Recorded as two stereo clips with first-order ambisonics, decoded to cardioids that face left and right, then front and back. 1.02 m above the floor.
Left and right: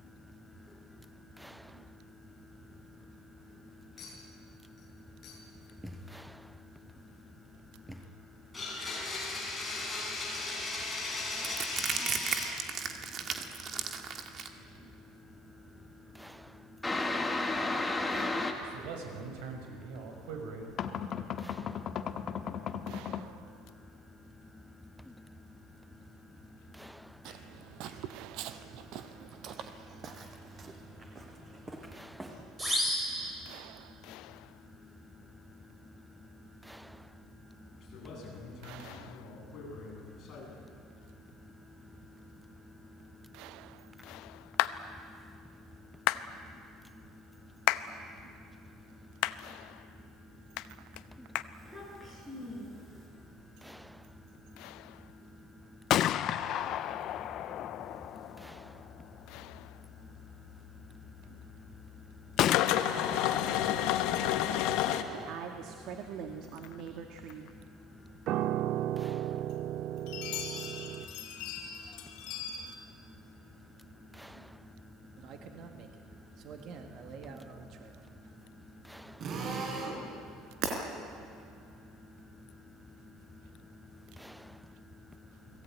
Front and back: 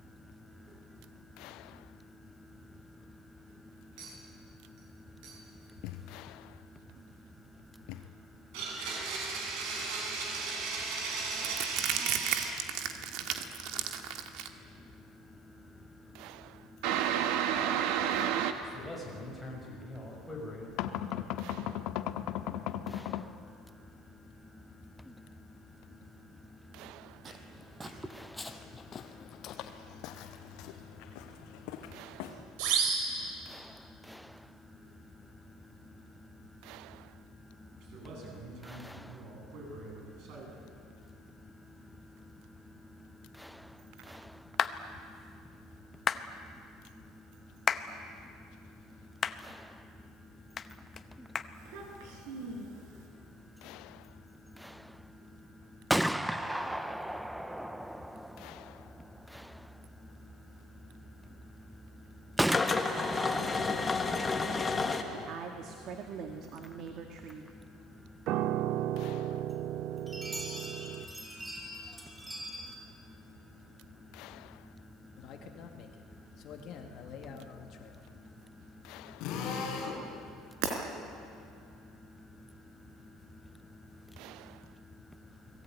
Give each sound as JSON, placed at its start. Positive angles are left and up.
{"t": 4.0, "sound": "a clink", "azimuth_deg": 155, "distance_m": 9.0}
{"t": 5.8, "sound": "a thud", "azimuth_deg": -5, "distance_m": 2.0}
{"t": 8.5, "sound": "a blender", "azimuth_deg": 170, "distance_m": 7.0}
{"t": 11.4, "sound": "crushing", "azimuth_deg": -150, "distance_m": 1.8}
{"t": 16.8, "sound": "boiling", "azimuth_deg": 170, "distance_m": 1.7}
{"t": 18.6, "sound": "a man speaking", "azimuth_deg": -90, "distance_m": 6.0}
{"t": 20.8, "sound": "knocking", "azimuth_deg": 35, "distance_m": 1.2}
{"t": 27.2, "sound": "footsteps", "azimuth_deg": -125, "distance_m": 2.0}
{"t": 32.6, "sound": "a siren", "azimuth_deg": -175, "distance_m": 6.0}
{"t": 37.8, "sound": "a man speaking", "azimuth_deg": 145, "distance_m": 9.5}
{"t": 44.6, "sound": "a clap", "azimuth_deg": 65, "distance_m": 0.8}
{"t": 51.5, "sound": "a child speaking", "azimuth_deg": 180, "distance_m": 8.0}
{"t": 55.9, "sound": "a gunshot", "azimuth_deg": 95, "distance_m": 0.6}
{"t": 62.5, "sound": "a drill", "azimuth_deg": 75, "distance_m": 1.4}
{"t": 65.1, "sound": "a woman speaking", "azimuth_deg": -130, "distance_m": 1.8}
{"t": 68.3, "sound": "a piano", "azimuth_deg": -135, "distance_m": 0.7}
{"t": 70.1, "sound": "a chime", "azimuth_deg": 100, "distance_m": 4.5}
{"t": 75.2, "sound": "a man speaking", "azimuth_deg": -45, "distance_m": 2.0}
{"t": 79.2, "sound": "a drill", "azimuth_deg": -40, "distance_m": 6.5}
{"t": 80.6, "sound": "breaking glass", "azimuth_deg": -140, "distance_m": 4.0}